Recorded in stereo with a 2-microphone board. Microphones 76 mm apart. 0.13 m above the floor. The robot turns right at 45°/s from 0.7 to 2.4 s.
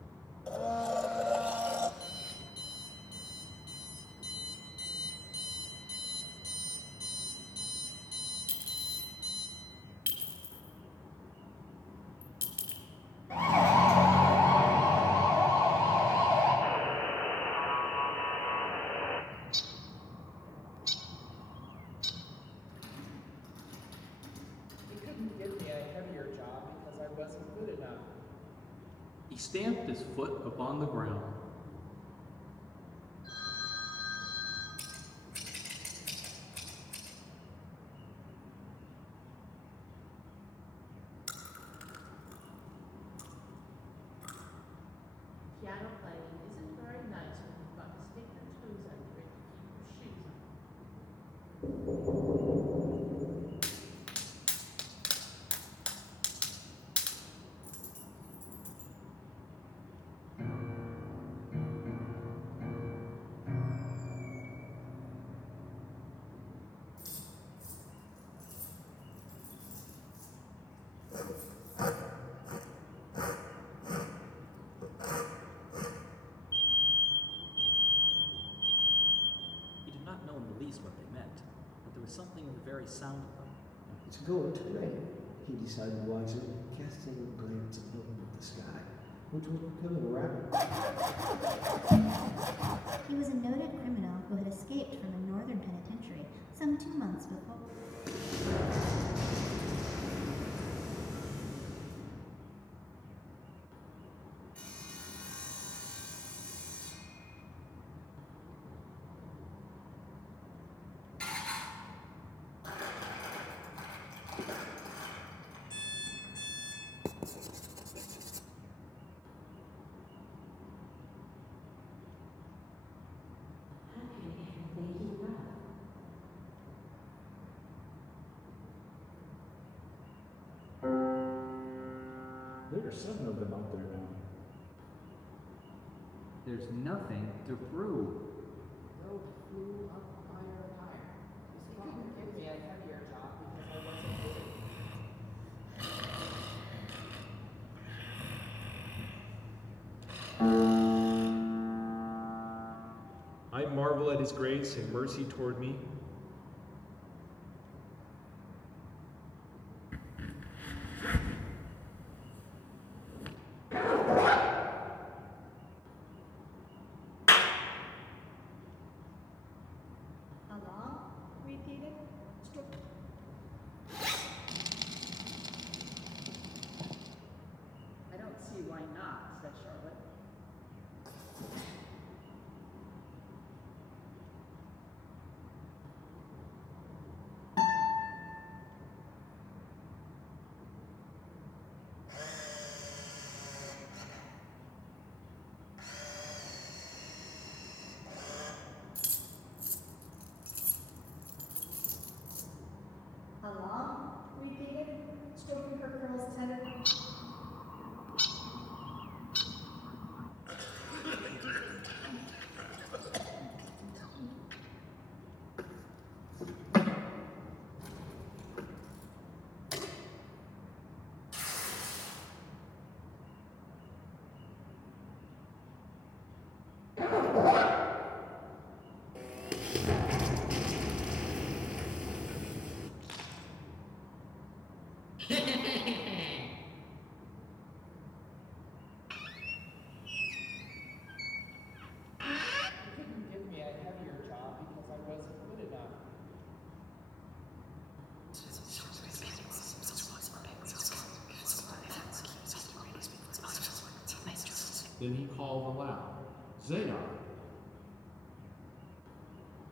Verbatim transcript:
He stamped his foot upon the ground. Piano playing isn't very nice when you've got to stick your toes under it to keep your shoes on. What they meant, but there was something in the very sound of them. It's good, right? He decided wisely, casting a glance above at the sky, which was becoming rapid. He was a noted criminal who had escaped from a northern penitentiary some two months before. There are seven of them out there now. There's nothing to prove. Bill flew up higher and higher. He couldn't give me a heavier job because I wasn't good. I marvel at his grace and mercy toward me. Why not? Said Charlotte. Hello? Repeated, stroking her curls tenderly. Then he called aloud, Zadok.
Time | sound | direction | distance
0.5 | a blender | 160° left | 0.8 m
2.0 | an alarm clock | 70° left (ahead or behind) | 2 m
8.5 | a clink | 30° right (ahead or behind) | 1.3 m
13.3 | a siren | 35° left (ahead or behind) | 2 m
16.6 | a buzzer | 25° left (ahead or behind) | 1.0 m
19.3 | a bird | 55° right (ahead or behind) | 0.8 m
22.7 | typing on a keyboard | 65° left (ahead or behind) | 4 m
24.9 | a woman speaking | 30° left (ahead or behind) | 3 m
29.3 | a man speaking | 5° left (ahead or behind) | 1.5 m
33.2 | a phone ringing | 80° left | 7 m
34.8 | scissors | 5° left (ahead or behind) | 3.5 m
41.3 | chewing | 15° left (ahead or behind) | 2.5 m
45.4 | a woman speaking | 10° left (ahead or behind) | 5.5 m
51.6 | knocking | 55° left (ahead or behind) | 3.5 m
53.6 | a pop | 15° left (ahead or behind) | 1.2 m
57.6 | a dropped coin | 25° left (ahead or behind) | 2.5 m
60.4 | a piano | 10° right (ahead or behind) | 2 m
67.0 | keys jangling | 55° left (ahead or behind) | 4.5 m
71.1 | sawing | 80° left | 1.5 m
76.5 | a fire alarm | 45° left (ahead or behind) | 7 m
79.9 | a man speaking | 10° left (ahead or behind) | 1.3 m
84.1 | a man speaking | 50° left (ahead or behind) | 3 m
90.5 | scissors | 40° right (ahead or behind) | 1.0 m
93.1 | a woman speaking | 25° right (ahead or behind) | 1.4 m
97.7 | an explosion | 5° right (ahead or behind) | 7 m
104.5 | sawing | 15° left (ahead or behind) | 1.6 m
111.2 | dishes clattering | 15° left (ahead or behind) | 1.6 m
112.6 | crumpling | 70° left (ahead or behind) | 4 m
115.7 | an alarm clock | 75° left (ahead or behind) | 4 m
117.0 | writing | 50° right (ahead or behind) | 0.6 m
123.9 | a woman speaking | 15° left (ahead or behind) | 4.5 m
130.8 | a piano | 5° left (ahead or behind) | 4 m
132.7 | a man speaking | 45° left (ahead or behind) | 2.0 m
136.4 | a man speaking | 15° left (ahead or behind) | 1.5 m
139.0 | a man speaking | 55° left (ahead or behind) | 3.5 m
141.7 | a woman speaking | 30° left (ahead or behind) | 3.5 m
143.5 | snoring | 25° right (ahead or behind) | 1.3 m
150.4 | a piano | 70° left (ahead or behind) | 7 m
153.5 | a man speaking | 15° right (ahead or behind) | 1.1 m
159.9 | a crack | 25° left (ahead or behind) | 1.0 m
163.7 | a zipper | 30° left (ahead or behind) | 2 m
167.3 | a clap | 40° left (ahead or behind) | 1.1 m
170.5 | a woman speaking | 15° left (ahead or behind) | 2.5 m
172.7 | a zipper | 10° left (ahead or behind) | 3 m
174.5 | frying | 65° right (ahead or behind) | 0.8 m
178.1 | a woman speaking | 15° left (ahead or behind) | 1.8 m
181.1 | writing | 60° left (ahead or behind) | 6 m
187.6 | a guitar | 80° left | 4 m
192.1 | a camera shutter | 60° left (ahead or behind) | 2.5 m
198.9 | keys jangling | 25° right (ahead or behind) | 1.0 m
203.4 | a woman speaking | 75° left (ahead or behind) | 5.5 m
206.6 | a bird | 20° left (ahead or behind) | 0.7 m
210.5 | a cough | 25° left (ahead or behind) | 1.8 m
215.6 | a drawer | 60° left (ahead or behind) | 1.5 m
217.8 | keys jangling | 5° right (ahead or behind) | 4 m
221.3 | tearing paper | 5° left (ahead or behind) | 6 m
227.0 | a zipper | 60° left (ahead or behind) | 2 m
229.2 | an explosion | 15° right (ahead or behind) | 1.0 m
233.0 | crushing | 10° left (ahead or behind) | 4 m
235.2 | laughter | 10° right (ahead or behind) | 2.5 m
239.1 | a squeak | centre (ahead or behind) | 0.8 m
242.8 | a woman speaking | 25° left (ahead or behind) | 2.5 m
248.3 | whispering | 5° right (ahead or behind) | 1.1 m
255.0 | a man speaking | 10° right (ahead or behind) | 3 m